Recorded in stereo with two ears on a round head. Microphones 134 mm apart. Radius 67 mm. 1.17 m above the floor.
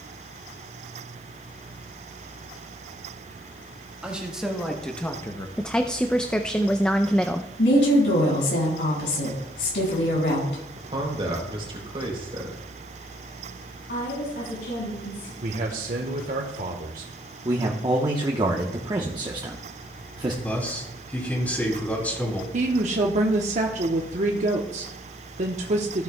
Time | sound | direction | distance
4.0 | a man speaking | 10° right (ahead or behind) | 1.7 m
5.6 | a woman speaking | 5° left (ahead or behind) | 0.5 m
7.6 | a woman speaking | 80° left | 6 m
10.8 | a man speaking | 35° right (ahead or behind) | 3.5 m
13.9 | a woman speaking | 75° left (ahead or behind) | 6 m
15.4 | a man speaking | 60° right (ahead or behind) | 1.2 m
17.4 | a man speaking | 30° right (ahead or behind) | 1.0 m
20.4 | a man speaking | 10° left (ahead or behind) | 2.5 m
22.5 | a woman speaking | 50° right (ahead or behind) | 0.9 m